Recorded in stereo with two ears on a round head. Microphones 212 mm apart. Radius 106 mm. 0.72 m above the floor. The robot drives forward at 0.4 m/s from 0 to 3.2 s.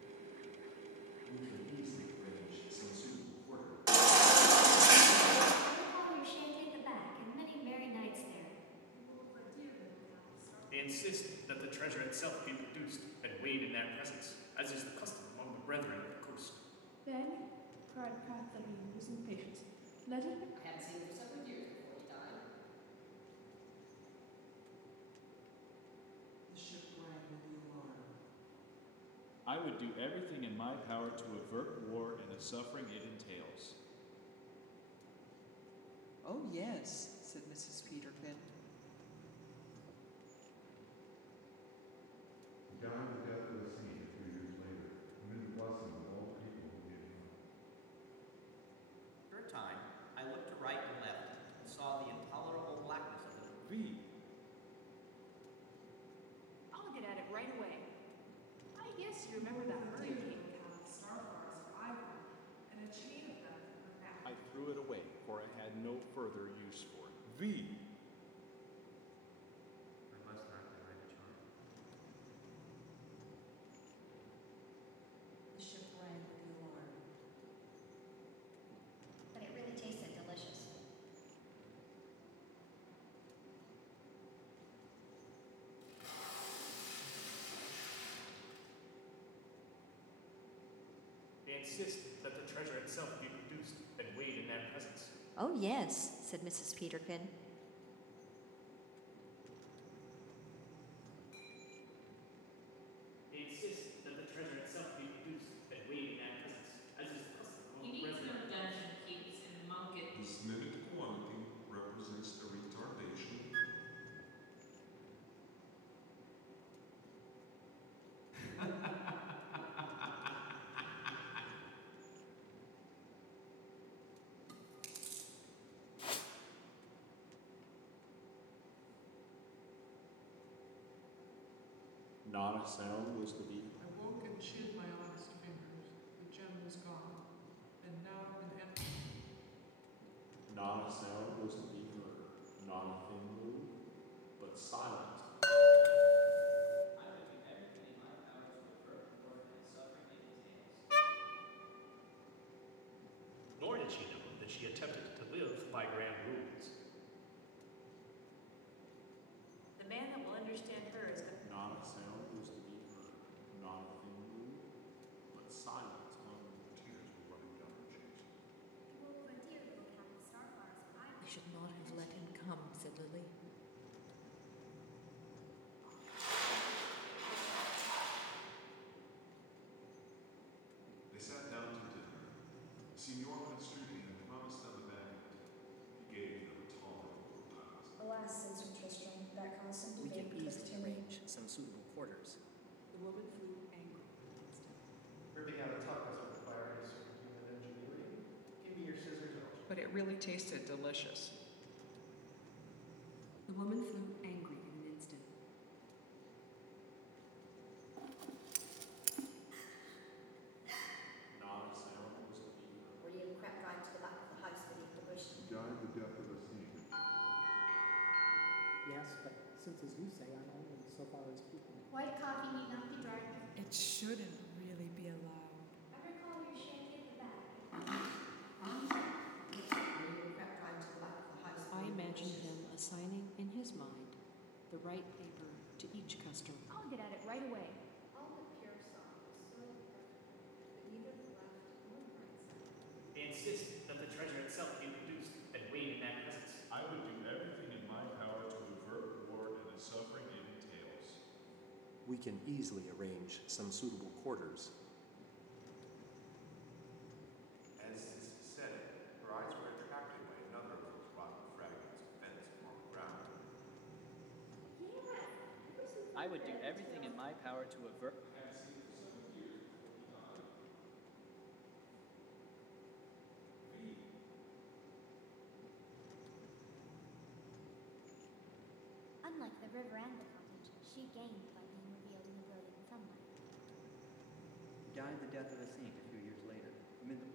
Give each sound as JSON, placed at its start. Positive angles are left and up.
{"t": 1.3, "sound": "a man speaking", "side_deg": 5, "distance_m": 6.0}
{"t": 3.9, "sound": "a baby crying", "side_deg": -15, "distance_m": 1.5}
{"t": 5.7, "sound": "a woman speaking", "side_deg": 55, "distance_m": 3.0}
{"t": 8.9, "sound": "a woman speaking", "side_deg": 60, "distance_m": 4.0}
{"t": 10.7, "sound": "a man speaking", "side_deg": 40, "distance_m": 1.6}
{"t": 17.1, "sound": "a woman speaking", "side_deg": -35, "distance_m": 1.0}
{"t": 20.6, "sound": "a man speaking", "side_deg": -35, "distance_m": 4.5}
{"t": 26.5, "sound": "a woman speaking", "side_deg": -65, "distance_m": 5.5}
{"t": 29.5, "sound": "a man speaking", "side_deg": 25, "distance_m": 0.8}
{"t": 36.2, "sound": "a woman speaking", "side_deg": 15, "distance_m": 0.9}
{"t": 42.7, "sound": "a man speaking", "side_deg": 45, "distance_m": 3.0}
{"t": 49.3, "sound": "a man speaking", "side_deg": -55, "distance_m": 2.0}
{"t": 53.6, "sound": "a man speaking", "side_deg": -20, "distance_m": 0.8}
{"t": 56.7, "sound": "a woman speaking", "side_deg": -60, "distance_m": 1.6}
{"t": 59.4, "sound": "a woman speaking", "side_deg": -55, "distance_m": 5.5}
{"t": 64.2, "sound": "a man speaking", "side_deg": 20, "distance_m": 0.6}
{"t": 67.2, "sound": "a man speaking", "side_deg": -15, "distance_m": 0.6}
{"t": 70.1, "sound": "a man speaking", "side_deg": -60, "distance_m": 3.5}
{"t": 75.5, "sound": "a woman speaking", "side_deg": -5, "distance_m": 4.0}
{"t": 79.3, "sound": "a woman speaking", "side_deg": 5, "distance_m": 4.0}
{"t": 85.8, "sound": "tape being pulled", "side_deg": 45, "distance_m": 2.0}
{"t": 91.5, "sound": "a man speaking", "side_deg": 15, "distance_m": 1.1}
{"t": 95.4, "sound": "a woman speaking", "side_deg": -5, "distance_m": 0.5}
{"t": 101.3, "sound": "a clink", "side_deg": 60, "distance_m": 4.5}
{"t": 103.3, "sound": "a man speaking", "side_deg": 40, "distance_m": 1.6}
{"t": 107.8, "sound": "a woman speaking", "side_deg": 25, "distance_m": 6.0}
{"t": 110.1, "sound": "a man speaking", "side_deg": 50, "distance_m": 3.0}
{"t": 113.5, "sound": "a flute", "side_deg": -45, "distance_m": 1.4}
{"t": 118.3, "sound": "laughter", "side_deg": 60, "distance_m": 2.5}
{"t": 124.5, "sound": "chewing", "side_deg": -50, "distance_m": 1.5}
{"t": 126.0, "sound": "a whoosh", "side_deg": 20, "distance_m": 0.6}
{"t": 132.2, "sound": "a man speaking", "side_deg": -25, "distance_m": 0.8}
{"t": 133.8, "sound": "a woman speaking", "side_deg": -55, "distance_m": 2.5}
{"t": 138.8, "sound": "a thud", "side_deg": 45, "distance_m": 4.5}
{"t": 140.5, "sound": "a man speaking", "side_deg": -20, "distance_m": 1.5}
{"t": 145.4, "sound": "a chime", "side_deg": 10, "distance_m": 0.6}
{"t": 146.9, "sound": "a man speaking", "side_deg": 45, "distance_m": 5.0}
{"t": 150.9, "sound": "a violin", "side_deg": 40, "distance_m": 0.5}
{"t": 153.6, "sound": "a man speaking", "side_deg": -75, "distance_m": 2.0}
{"t": 159.8, "sound": "a woman speaking", "side_deg": 55, "distance_m": 1.5}
{"t": 161.4, "sound": "a man speaking", "side_deg": -25, "distance_m": 1.5}
{"t": 166.7, "sound": "a man speaking", "side_deg": -10, "distance_m": 2.5}
{"t": 168.9, "sound": "a woman speaking", "side_deg": -75, "distance_m": 3.5}
{"t": 171.2, "sound": "a woman speaking", "side_deg": 35, "distance_m": 0.7}
{"t": 175.8, "sound": "a splash", "side_deg": -20, "distance_m": 4.0}
{"t": 181.1, "sound": "a man speaking", "side_deg": 0, "distance_m": 6.0}
{"t": 188.0, "sound": "a woman speaking", "side_deg": 15, "distance_m": 3.0}
{"t": 190.0, "sound": "a man speaking", "side_deg": -40, "distance_m": 0.7}
{"t": 192.9, "sound": "a woman speaking", "side_deg": -40, "distance_m": 1.7}
{"t": 195.3, "sound": "a man speaking", "side_deg": 25, "distance_m": 3.5}
{"t": 199.7, "sound": "a woman speaking", "side_deg": 45, "distance_m": 0.9}
{"t": 203.5, "sound": "a woman speaking", "side_deg": 40, "distance_m": 1.1}
{"t": 208.0, "sound": "scissors", "side_deg": -50, "distance_m": 0.6}
{"t": 209.5, "sound": "crying", "side_deg": -70, "distance_m": 2.5}
{"t": 211.3, "sound": "a man speaking", "side_deg": -65, "distance_m": 4.0}
{"t": 213.0, "sound": "a woman speaking", "side_deg": 10, "distance_m": 3.5}
{"t": 215.4, "sound": "a man speaking", "side_deg": 0, "distance_m": 1.5}
{"t": 216.9, "sound": "a bell", "side_deg": 45, "distance_m": 5.0}
{"t": 218.8, "sound": "a man speaking", "side_deg": 15, "distance_m": 0.8}
{"t": 221.9, "sound": "a woman speaking", "side_deg": 15, "distance_m": 1.9}
{"t": 223.6, "sound": "a woman speaking", "side_deg": -35, "distance_m": 0.7}
{"t": 225.9, "sound": "a woman speaking", "side_deg": -20, "distance_m": 4.5}
{"t": 227.7, "sound": "chopping", "side_deg": 5, "distance_m": 2.5}
{"t": 229.9, "sound": "a woman speaking", "side_deg": 45, "distance_m": 4.0}
{"t": 231.7, "sound": "a woman speaking", "side_deg": 25, "distance_m": 0.6}
{"t": 236.7, "sound": "a woman speaking", "side_deg": -10, "distance_m": 0.6}
{"t": 238.1, "sound": "a woman speaking", "side_deg": -5, "distance_m": 2.5}
{"t": 243.1, "sound": "a man speaking", "side_deg": -75, "distance_m": 1.8}
{"t": 246.7, "sound": "a man speaking", "side_deg": -75, "distance_m": 3.5}
{"t": 252.1, "sound": "a man speaking", "side_deg": -15, "distance_m": 0.5}
{"t": 257.8, "sound": "a man speaking", "side_deg": -75, "distance_m": 3.0}
{"t": 264.7, "sound": "a woman speaking", "side_deg": -45, "distance_m": 2.5}
{"t": 266.1, "sound": "a man speaking", "side_deg": 0, "distance_m": 0.5}
{"t": 268.2, "sound": "a man speaking", "side_deg": 20, "distance_m": 5.5}
{"t": 273.6, "sound": "a man speaking", "side_deg": 25, "distance_m": 4.0}
{"t": 279.2, "sound": "a woman speaking", "side_deg": -15, "distance_m": 0.7}
{"t": 284.9, "sound": "a man speaking", "side_deg": 0, "distance_m": 1.3}